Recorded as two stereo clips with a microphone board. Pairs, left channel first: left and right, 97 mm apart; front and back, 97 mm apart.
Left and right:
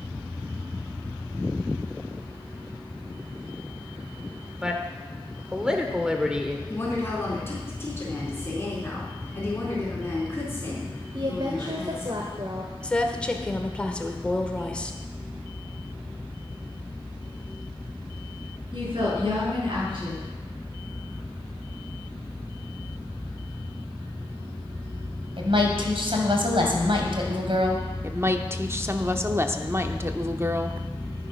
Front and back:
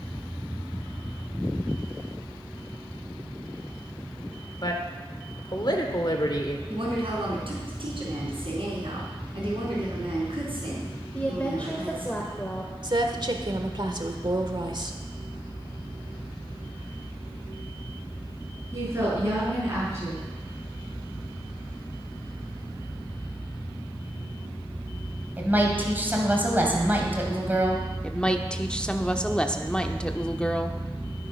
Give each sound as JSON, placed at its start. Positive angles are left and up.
{"t": 4.6, "sound": "a man speaking", "azimuth_deg": -10, "distance_m": 1.5}
{"t": 6.7, "sound": "a woman speaking", "azimuth_deg": 160, "distance_m": 4.0}
{"t": 11.1, "sound": "a woman speaking", "azimuth_deg": -75, "distance_m": 1.3}
{"t": 12.8, "sound": "a woman speaking", "azimuth_deg": 165, "distance_m": 1.3}
{"t": 18.7, "sound": "a woman speaking", "azimuth_deg": -120, "distance_m": 7.5}
{"t": 25.4, "sound": "a woman speaking", "azimuth_deg": -110, "distance_m": 2.5}
{"t": 28.0, "sound": "a woman speaking", "azimuth_deg": -70, "distance_m": 0.8}